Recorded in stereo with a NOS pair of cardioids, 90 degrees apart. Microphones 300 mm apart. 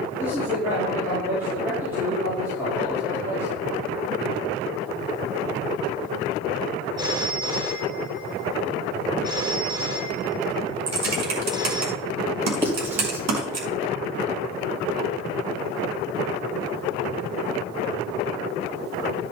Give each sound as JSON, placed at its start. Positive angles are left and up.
{"t": 0.2, "sound": "a man speaking", "azimuth_deg": -5, "distance_m": 5.5}
{"t": 7.0, "sound": "a phone ringing", "azimuth_deg": -15, "distance_m": 2.0}
{"t": 10.9, "sound": "typing on a keyboard", "azimuth_deg": -60, "distance_m": 3.0}
{"t": 12.6, "sound": "writing", "azimuth_deg": -5, "distance_m": 3.0}